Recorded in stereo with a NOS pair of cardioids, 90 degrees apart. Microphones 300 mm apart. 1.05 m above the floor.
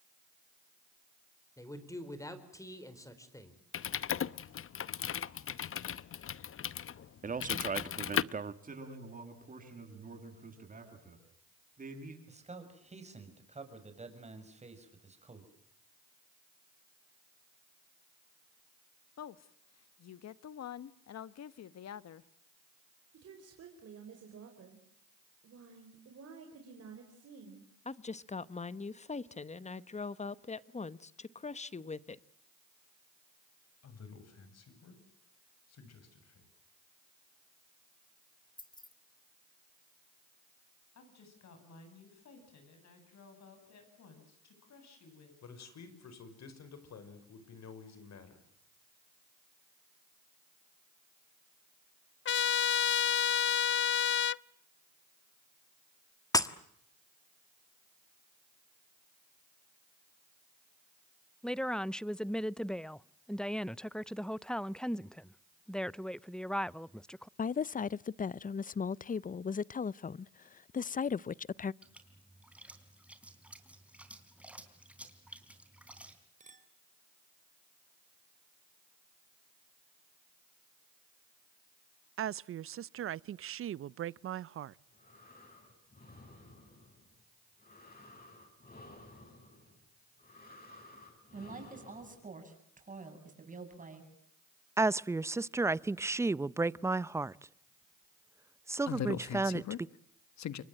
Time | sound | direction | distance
1.6 | a man speaking | 10° left | 4.5 m
3.7 | typing on a keyboard | 45° left | 0.8 m
7.2 | a man speaking | 25° right | 1.5 m
8.6 | a man speaking | 25° right | 9.5 m
12.3 | a man speaking | 20° right | 6.5 m
19.2 | a woman speaking | 60° left | 1.2 m
23.1 | a woman speaking | 55° right | 5 m
27.9 | a woman speaking | 20° left | 1.0 m
33.8 | a man speaking | 55° left | 7 m
38.6 | keys jangling | 15° left | 2.5 m
41.0 | a woman speaking | 65° left | 8.5 m
45.4 | a man speaking | 60° left | 5 m
52.2 | a trumpet | 40° left | 0.6 m
56.3 | breaking glass | 10° left | 1.3 m
61.4 | a woman speaking | straight ahead | 0.5 m
67.4 | a woman speaking | 30° left | 0.5 m
71.8 | a splash | 5° right | 4 m
76.4 | a clink | 25° right | 3.5 m
82.2 | a woman speaking | 45° right | 0.6 m
84.7 | breathing | 30° left | 9.5 m
91.3 | a woman speaking | 25° right | 9 m
94.8 | a woman speaking | 10° right | 0.6 m
98.9 | a man speaking | 65° left | 1.4 m